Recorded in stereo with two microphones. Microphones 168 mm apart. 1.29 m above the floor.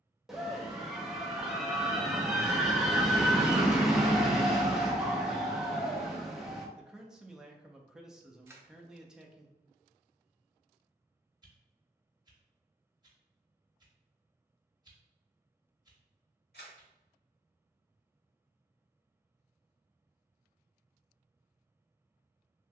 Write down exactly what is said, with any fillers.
The current simulacrum of criticism, apparently attacking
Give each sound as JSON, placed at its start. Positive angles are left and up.
{"t": 0.3, "sound": "a scream", "side_deg": 0, "distance_m": 0.8}
{"t": 6.8, "sound": "a man speaking", "side_deg": -5, "distance_m": 0.6}
{"t": 8.5, "sound": "a camera shutter", "side_deg": -15, "distance_m": 0.6}
{"t": 11.4, "sound": "a whoosh", "side_deg": -25, "distance_m": 0.8}
{"t": 16.5, "sound": "a camera shutter", "side_deg": 80, "distance_m": 1.9}